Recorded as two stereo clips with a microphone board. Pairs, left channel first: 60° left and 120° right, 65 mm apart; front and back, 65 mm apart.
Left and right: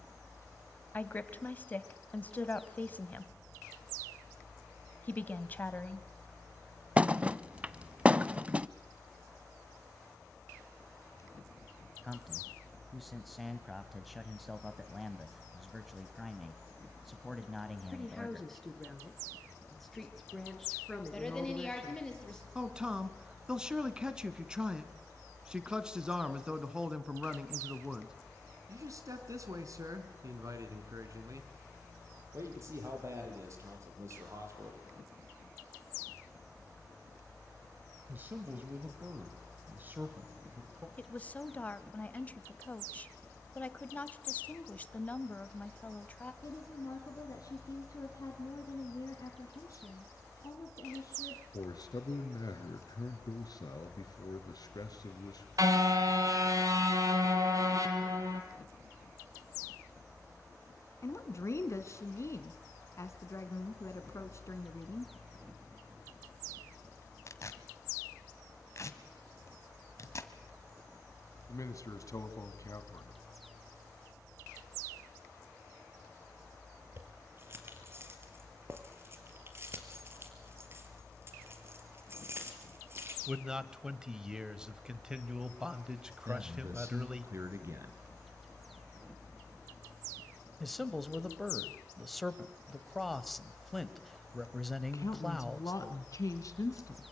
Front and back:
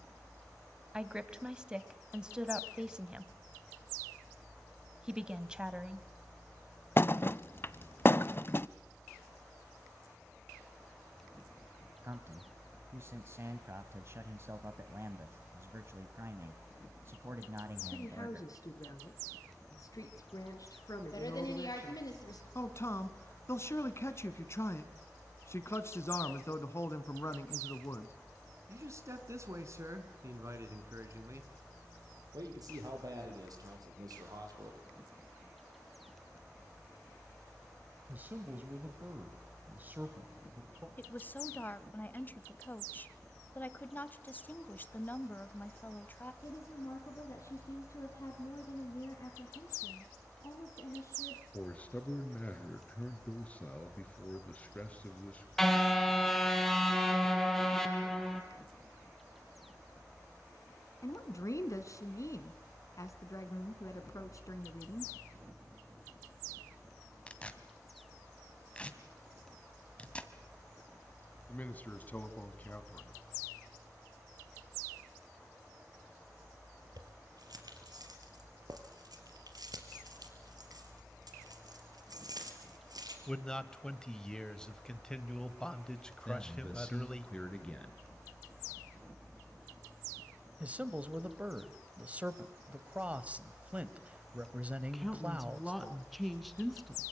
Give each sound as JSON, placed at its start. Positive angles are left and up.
{"t": 0.9, "sound": "a woman speaking", "azimuth_deg": 110, "distance_m": 1.6}
{"t": 7.0, "sound": "a thud", "azimuth_deg": -50, "distance_m": 0.6}
{"t": 12.0, "sound": "a man speaking", "azimuth_deg": 150, "distance_m": 1.3}
{"t": 17.9, "sound": "a woman speaking", "azimuth_deg": -25, "distance_m": 3.5}
{"t": 21.1, "sound": "a woman speaking", "azimuth_deg": -20, "distance_m": 6.0}
{"t": 22.6, "sound": "a man speaking", "azimuth_deg": -40, "distance_m": 2.0}
{"t": 28.7, "sound": "a man speaking", "azimuth_deg": -145, "distance_m": 3.5}
{"t": 32.3, "sound": "a man speaking", "azimuth_deg": -160, "distance_m": 8.5}
{"t": 38.1, "sound": "a man speaking", "azimuth_deg": -145, "distance_m": 1.8}
{"t": 41.0, "sound": "a woman speaking", "azimuth_deg": 20, "distance_m": 1.1}
{"t": 46.4, "sound": "a woman speaking", "azimuth_deg": 30, "distance_m": 3.0}
{"t": 51.5, "sound": "a man speaking", "azimuth_deg": 65, "distance_m": 3.5}
{"t": 55.6, "sound": "a car horn", "azimuth_deg": -85, "distance_m": 3.0}
{"t": 61.0, "sound": "a woman speaking", "azimuth_deg": 25, "distance_m": 2.0}
{"t": 67.3, "sound": "tearing paper", "azimuth_deg": 65, "distance_m": 1.7}
{"t": 71.5, "sound": "a man speaking", "azimuth_deg": 55, "distance_m": 2.0}
{"t": 76.9, "sound": "keys jangling", "azimuth_deg": -170, "distance_m": 3.0}
{"t": 83.3, "sound": "a man speaking", "azimuth_deg": -55, "distance_m": 1.3}
{"t": 86.2, "sound": "a man speaking", "azimuth_deg": -75, "distance_m": 3.5}
{"t": 90.6, "sound": "a man speaking", "azimuth_deg": 145, "distance_m": 1.3}
{"t": 94.9, "sound": "a woman speaking", "azimuth_deg": 90, "distance_m": 2.5}